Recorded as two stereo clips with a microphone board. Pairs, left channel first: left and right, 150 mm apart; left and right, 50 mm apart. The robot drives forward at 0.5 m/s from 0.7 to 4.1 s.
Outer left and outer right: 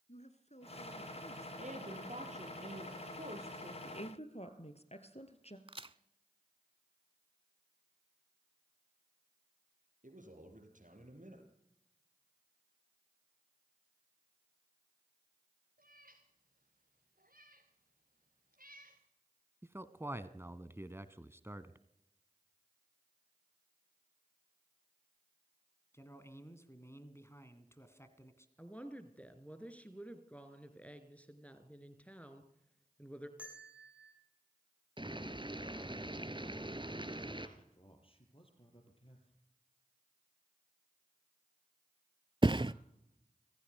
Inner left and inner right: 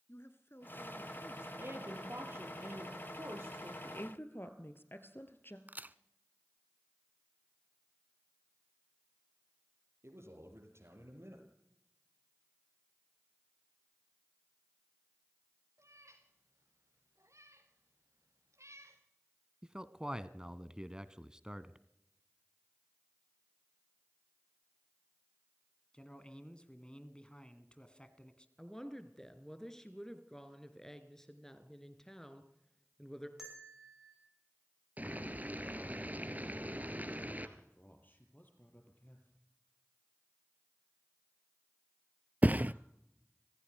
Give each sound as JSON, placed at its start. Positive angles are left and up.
{"t": 0.1, "sound": "a man speaking", "side_deg": 50, "distance_m": 2.0}
{"t": 1.6, "sound": "a woman speaking", "side_deg": -55, "distance_m": 4.5}
{"t": 3.8, "sound": "a woman speaking", "side_deg": 50, "distance_m": 2.5}
{"t": 5.7, "sound": "a crack", "side_deg": -40, "distance_m": 0.6}
{"t": 10.0, "sound": "a man speaking", "side_deg": -60, "distance_m": 4.5}
{"t": 15.8, "sound": "a cat meowing", "side_deg": -80, "distance_m": 4.5}
{"t": 19.6, "sound": "a man speaking", "side_deg": -15, "distance_m": 1.0}
{"t": 25.9, "sound": "a man speaking", "side_deg": 20, "distance_m": 1.9}
{"t": 28.6, "sound": "a woman speaking", "side_deg": 10, "distance_m": 2.5}
{"t": 33.4, "sound": "a bell", "side_deg": -10, "distance_m": 9.5}
{"t": 35.0, "sound": "boiling", "side_deg": -35, "distance_m": 1.9}
{"t": 37.6, "sound": "a man speaking", "side_deg": 40, "distance_m": 5.0}
{"t": 42.4, "sound": "a thud", "side_deg": -35, "distance_m": 0.7}